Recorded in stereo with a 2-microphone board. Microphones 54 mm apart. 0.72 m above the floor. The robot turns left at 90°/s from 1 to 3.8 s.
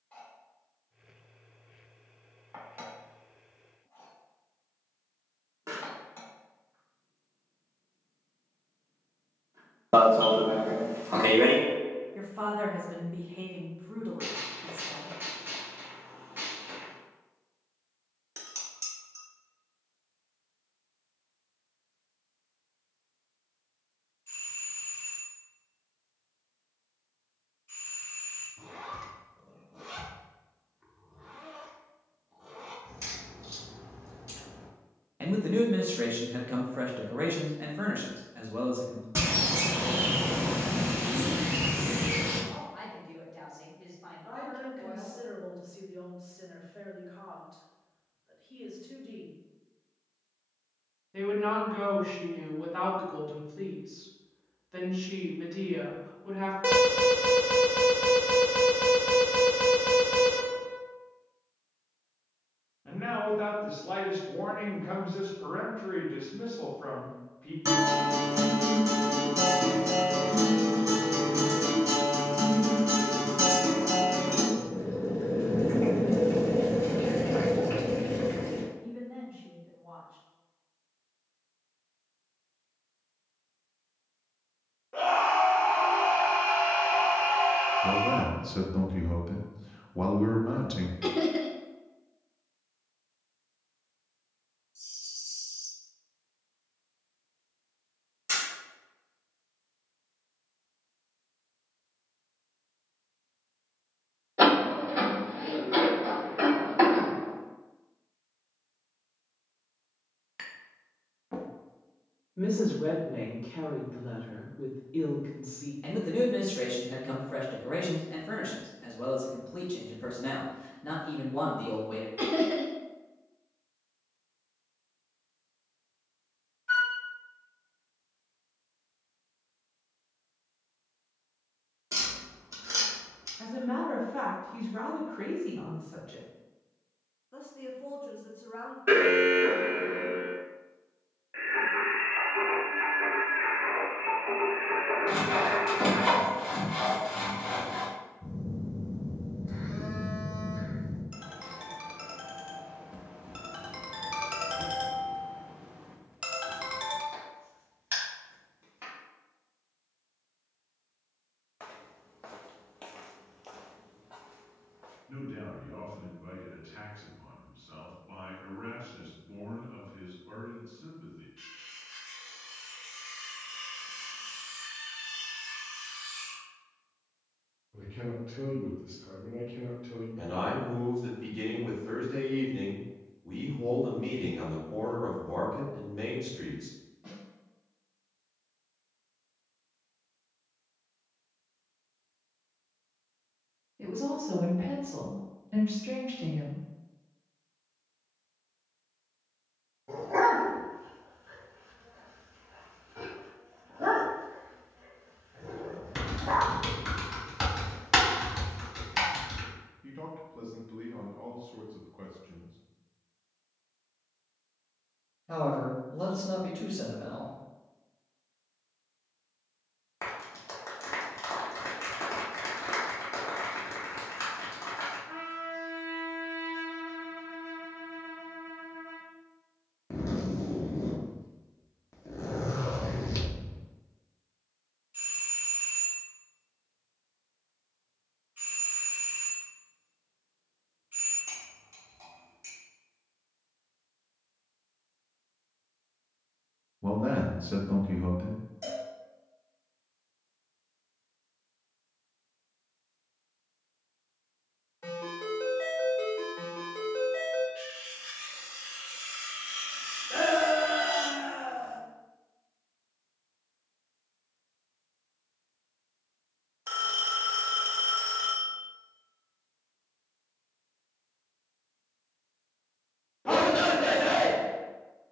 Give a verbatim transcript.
About salted vinegar. Okay, you ready? Your father has been behaving brutally, he said. And with the new administration had come fresh decorations and furnishings, as well as a complete. All I can do at dowsing is find I water, drank oil. Considerable to see the young sinner fairly caught, but he is too deep. They would not go, she knew, without the golden fleece. Then she, Medea, would have And now, without the slightest warning, comes this peremptory dismissal from P. Even then, she had been watched. Well then, said Don Quixote, while we were mounting. Missus Redmain carried the letter with ill-conceived. And with the new administration had come fresh decorations and furnishings, as well as a complete change in personnel. Not even one of the old waiters. As a matter of fact, he's rather crazy on the subject. Thus the effulgence that surrounds. No doubt he often invited attacks upon himself by a rashness born of his ardent sympathy. But I cannot tell you at this time, and I cannot tell you. And I move that beginning with Thursday evening, we hold a meeting on the corner of Market and Main Streets. It was also in pencil, and strange to him. He talked pleasantly on all sorts of questions. However, let us not be too sentimental. Well then, said Don Quixote.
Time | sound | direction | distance
0.1 | cutlery clinking | 25° left (ahead or behind) | 1.0 m
5.7 | a pop | 75° right (ahead or behind) | 0.8 m
9.9 | an alarm | 65° right (ahead or behind) | 0.8 m
12.2 | a woman speaking | 35° right (ahead or behind) | 0.9 m
14.2 | a gunshot | 40° right (ahead or behind) | 1.0 m
18.4 | dishes clattering | 65° right (ahead or behind) | 0.8 m
24.3 | a doorbell | 40° left (ahead or behind) | 1.4 m
28.6 | a zipper | 5° right (ahead or behind) | 0.7 m
32.9 | a crack | 75° right (ahead or behind) | 1.8 m
35.2 | a man speaking | 40° right (ahead or behind) | 0.6 m
39.1 | a bird | 55° right (ahead or behind) | 1.1 m
42.5 | a woman speaking | 5° right (ahead or behind) | 1.1 m
44.2 | a woman speaking | centre (ahead or behind) | 1.3 m
51.1 | a woman speaking | 10° right (ahead or behind) | 1.3 m
56.6 | an alarm | 35° right (ahead or behind) | 0.6 m
62.9 | a man speaking | 25° left (ahead or behind) | 0.8 m
67.7 | a guitar | 85° right | 1.4 m
74.5 | boiling | 60° left (ahead or behind) | 1.0 m
78.8 | a woman speaking | 30° right (ahead or behind) | 2.0 m
84.9 | a scream | 20° left (ahead or behind) | 1.1 m
87.8 | a man speaking | 5° left (ahead or behind) | 0.6 m
91.0 | laughter | 5° right (ahead or behind) | 0.7 m
94.8 | a rattle | 50° left (ahead or behind) | 1.5 m
98.3 | a camera shutter | 50° right (ahead or behind) | 1.7 m
104.4 | a door slam | 65° right (ahead or behind) | 1.6 m
110.4 | tapping | 15° right (ahead or behind) | 0.6 m
112.4 | a woman speaking | 25° left (ahead or behind) | 1.5 m
115.8 | a man speaking | 20° left (ahead or behind) | 0.9 m
122.2 | laughter | 40° right (ahead or behind) | 0.8 m
126.7 | a flute | 20° left (ahead or behind) | 0.8 m
131.9 | tapping | 70° right (ahead or behind) | 0.9 m
133.4 | a woman speaking | 15° left (ahead or behind) | 0.8 m
137.3 | a woman speaking | 35° left (ahead or behind) | 0.8 m
138.9 | an alarm | 45° right (ahead or behind) | 0.7 m
141.3 | singing | 70° right (ahead or behind) | 1.0 m
145.1 | sawing | 5° left (ahead or behind) | 1.2 m
148.2 | a phone buzzing | 45° left (ahead or behind) | 1.6 m
151.1 | a ringtone | 20° right (ahead or behind) | 0.5 m
157.1 | a crack | 45° right (ahead or behind) | 1.2 m
161.6 | footsteps | 30° left (ahead or behind) | 1.6 m
165.1 | a man speaking | 55° right (ahead or behind) | 1.8 m
171.4 | cutlery clinking | 10° left (ahead or behind) | 1.3 m
177.7 | a man speaking | 15° right (ahead or behind) | 1.0 m
180.2 | a man speaking | 5° left (ahead or behind) | 1.2 m
187.0 | a snare drum | 20° right (ahead or behind) | 2.0 m
193.8 | a woman speaking | 45° right (ahead or behind) | 1.0 m
199.9 | a dog barking | 60° right (ahead or behind) | 1.0 m
205.9 | typing on a keyboard | 5° right (ahead or behind) | 1.2 m
209.8 | a man speaking | 30° right (ahead or behind) | 0.7 m
215.3 | a man speaking | 5° left (ahead or behind) | 1.4 m
220.0 | a clap | 60° left (ahead or behind) | 0.9 m
225.1 | a trumpet | 65° right (ahead or behind) | 0.8 m
229.9 | a zipper | 70° left (ahead or behind) | 0.6 m
234.9 | a doorbell | 35° right (ahead or behind) | 1.1 m
241.3 | cutlery clinking | 75° right (ahead or behind) | 1.0 m
246.8 | a man speaking | 30° right (ahead or behind) | 0.6 m
248.6 | a cowbell | 60° right (ahead or behind) | 1.9 m
254.8 | a ringtone | 55° left (ahead or behind) | 1.4 m
257.6 | cutlery clinking | 15° right (ahead or behind) | 1.1 m
260.1 | a shout | 20° left (ahead or behind) | 0.9 m
266.7 | a phone ringing | 50° right (ahead or behind) | 0.6 m
273.2 | a shout | 15° left (ahead or behind) | 0.7 m